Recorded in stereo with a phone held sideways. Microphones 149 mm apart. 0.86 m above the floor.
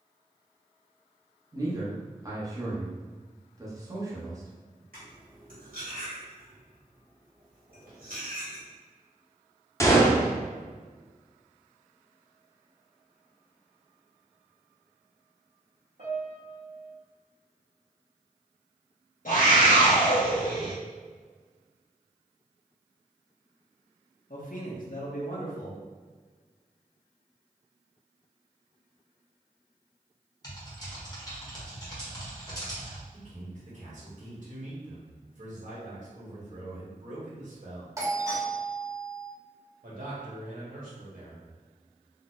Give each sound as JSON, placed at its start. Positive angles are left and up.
{"t": 1.5, "sound": "a man speaking", "side_deg": -25, "distance_m": 0.9}
{"t": 4.9, "sound": "cutlery clinking", "side_deg": -80, "distance_m": 1.4}
{"t": 9.8, "sound": "a gunshot", "side_deg": 20, "distance_m": 0.6}
{"t": 16.0, "sound": "a piano", "side_deg": -55, "distance_m": 1.3}
{"t": 19.2, "sound": "a scream", "side_deg": 65, "distance_m": 0.7}
{"t": 24.3, "sound": "a man speaking", "side_deg": 65, "distance_m": 0.9}
{"t": 30.4, "sound": "typing on a keyboard", "side_deg": 25, "distance_m": 1.2}
{"t": 33.1, "sound": "a man speaking", "side_deg": -55, "distance_m": 1.3}
{"t": 38.0, "sound": "a doorbell", "side_deg": -20, "distance_m": 0.9}
{"t": 39.8, "sound": "a man speaking", "side_deg": -70, "distance_m": 1.2}